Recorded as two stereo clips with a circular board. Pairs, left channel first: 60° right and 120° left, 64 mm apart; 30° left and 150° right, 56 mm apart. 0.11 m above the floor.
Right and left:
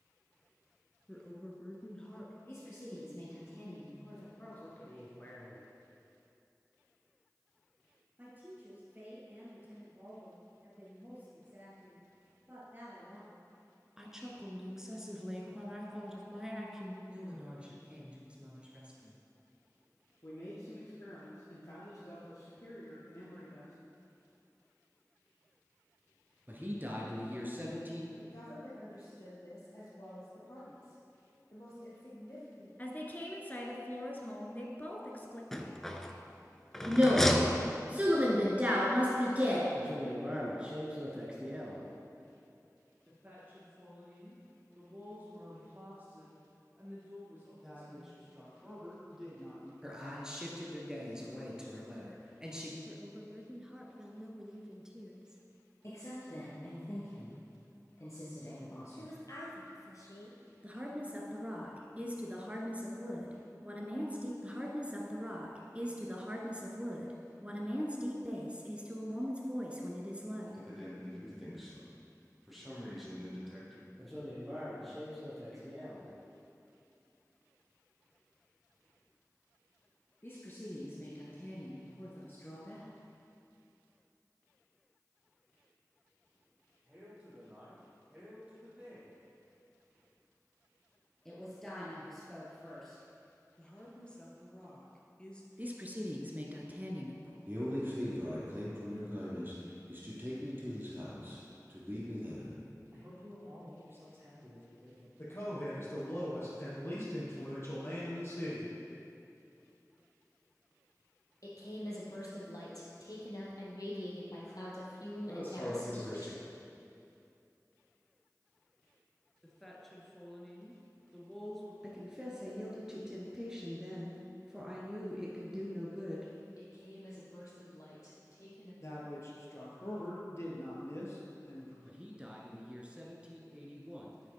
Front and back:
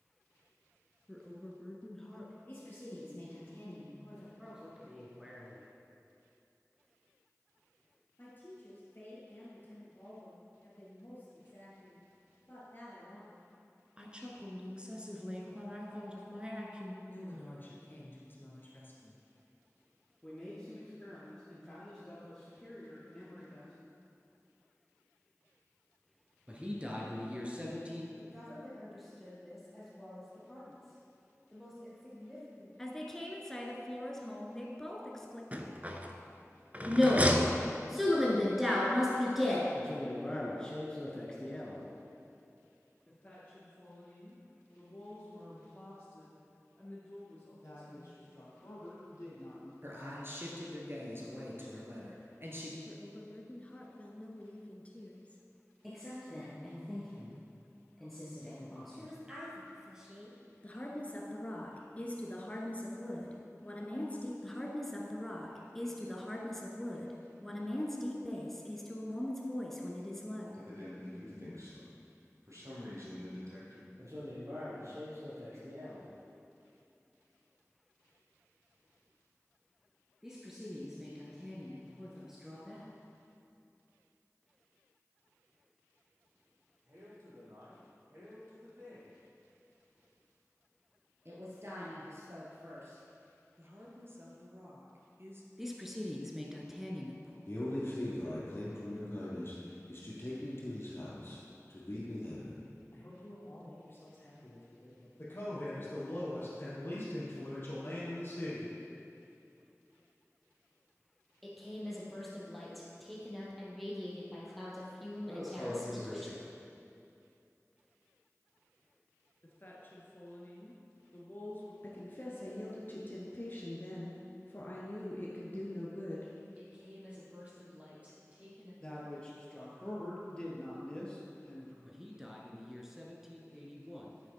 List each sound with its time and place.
1.1 s a woman speaking: 25° right, 1.2 m
2.5 s a woman speaking: 15° right, 2.5 m
4.4 s a man speaking: 80° right, 1.7 m
8.2 s a woman speaking: 70° left, 2 m
14.0 s a woman speaking: 175° right, 1.3 m
17.0 s a woman speaking: 55° left, 2 m
20.2 s a man speaking: 50° right, 2.5 m
26.5 s a man speaking: 155° left, 1.9 m
28.2 s a woman speaking: 60° right, 3 m
32.8 s a woman speaking: 40° right, 1.2 m
35.5 s a rattle: 140° right, 0.7 m
36.9 s a woman speaking: 130° left, 1.3 m
39.8 s a man speaking: 75° left, 1.3 m
43.1 s a woman speaking: 85° left, 2 m
47.6 s a man speaking: 35° left, 3.5 m
49.8 s a man speaking: 165° right, 1.8 m
52.9 s a woman speaking: 55° left, 1.1 m
55.8 s a woman speaking: 60° right, 2 m
59.0 s a woman speaking: 70° right, 2.5 m
60.6 s a woman speaking: 70° left, 1.4 m
64.4 s a woman speaking: 105° left, 1.1 m
70.5 s a man speaking: 150° right, 3.5 m
74.0 s a man speaking: 150° right, 3.5 m
80.2 s a woman speaking: 75° right, 1.5 m
86.8 s a man speaking: 170° right, 3.5 m
91.2 s a woman speaking: 145° right, 1.7 m
93.6 s a woman speaking: 130° right, 1.8 m
95.6 s a woman speaking: 130° left, 1.1 m
97.5 s a man speaking: 65° left, 3 m
102.9 s a man speaking: 70° left, 3 m
105.2 s a man speaking: 15° right, 3.5 m
111.4 s a woman speaking: 60° right, 3 m
115.3 s a man speaking: 60° right, 1.6 m
119.4 s a woman speaking: 25° left, 1.7 m
121.8 s a woman speaking: 45° left, 1.4 m
126.6 s a woman speaking: 85° right, 3 m
128.8 s a man speaking: 40° right, 2 m
131.8 s a man speaking: 145° left, 1.2 m